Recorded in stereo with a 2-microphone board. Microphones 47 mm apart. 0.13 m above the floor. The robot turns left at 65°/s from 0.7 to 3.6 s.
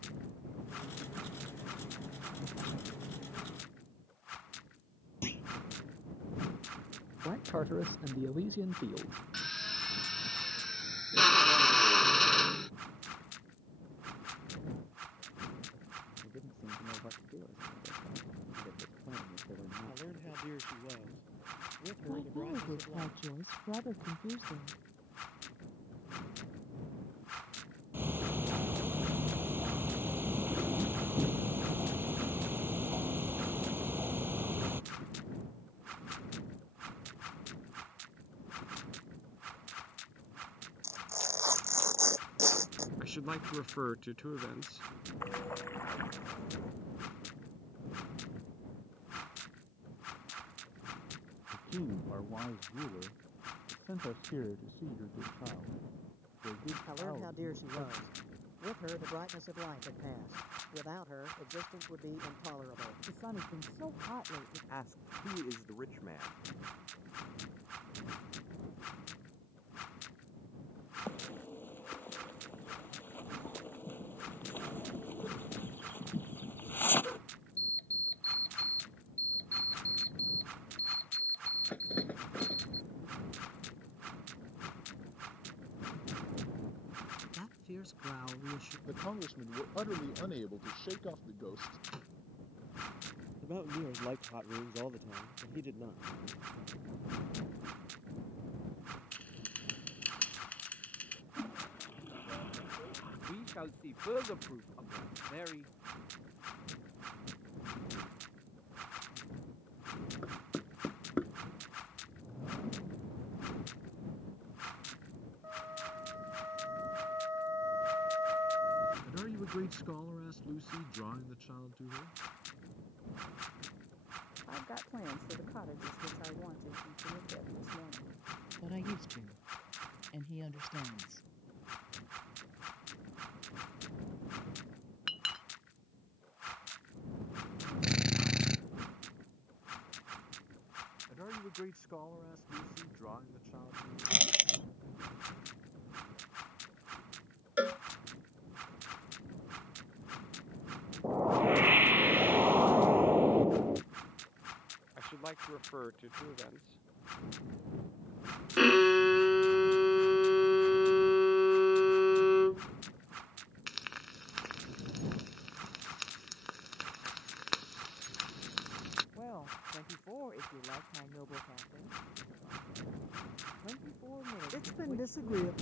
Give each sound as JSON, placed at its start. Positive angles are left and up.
{"t": 5.2, "sound": "a clunk", "side_deg": 55}
{"t": 7.2, "sound": "a man speaking", "side_deg": -40}
{"t": 9.3, "sound": "a drill", "side_deg": 5}
{"t": 16.2, "sound": "a man speaking", "side_deg": 10}
{"t": 19.9, "sound": "a man speaking", "side_deg": 35}
{"t": 22.1, "sound": "a woman speaking", "side_deg": 40}
{"t": 27.9, "sound": "ticking", "side_deg": -45}
{"t": 40.8, "sound": "tearing paper", "side_deg": -65}
{"t": 43.0, "sound": "a man speaking", "side_deg": -10}
{"t": 45.2, "sound": "a splash", "side_deg": 60}
{"t": 51.5, "sound": "a man speaking", "side_deg": 45}
{"t": 56.9, "sound": "a man speaking", "side_deg": -65}
{"t": 63.1, "sound": "a woman speaking", "side_deg": -65}
{"t": 64.7, "sound": "a man speaking", "side_deg": 60}
{"t": 71.1, "sound": "a bird", "side_deg": 45}
{"t": 77.6, "sound": "an alarm clock", "side_deg": 35}
{"t": 87.3, "sound": "a man speaking", "side_deg": -5}
{"t": 88.9, "sound": "a man speaking", "side_deg": 20}
{"t": 91.9, "sound": "a microwave", "side_deg": -15}
{"t": 93.4, "sound": "a man speaking", "side_deg": -55}
{"t": 99.1, "sound": "typing on a keyboard", "side_deg": 35}
{"t": 101.4, "sound": "a toilet flushing", "side_deg": 40}
{"t": 103.3, "sound": "a man speaking", "side_deg": 35}
{"t": 110.2, "sound": "knocking", "side_deg": 30}
{"t": 111.8, "sound": "a whoosh", "side_deg": -10}
{"t": 115.4, "sound": "a flute", "side_deg": -75}
{"t": 119.0, "sound": "a man speaking", "side_deg": 15}
{"t": 124.5, "sound": "a woman speaking", "side_deg": 60}
{"t": 128.6, "sound": "a woman speaking", "side_deg": 5}
{"t": 135.1, "sound": "a clink", "side_deg": -10}
{"t": 137.8, "sound": "a drill", "side_deg": -15}
{"t": 141.1, "sound": "a man speaking", "side_deg": 20}
{"t": 144.1, "sound": "crushing", "side_deg": -30}
{"t": 147.6, "sound": "a cowbell", "side_deg": -35}
{"t": 151.0, "sound": "a whoosh", "side_deg": -50}
{"t": 155.0, "sound": "a man speaking", "side_deg": 20}
{"t": 158.6, "sound": "a violin", "side_deg": 0}
{"t": 163.7, "sound": "frying", "side_deg": 0}
{"t": 169.2, "sound": "a woman speaking", "side_deg": 50}
{"t": 174.5, "sound": "a woman speaking", "side_deg": 45}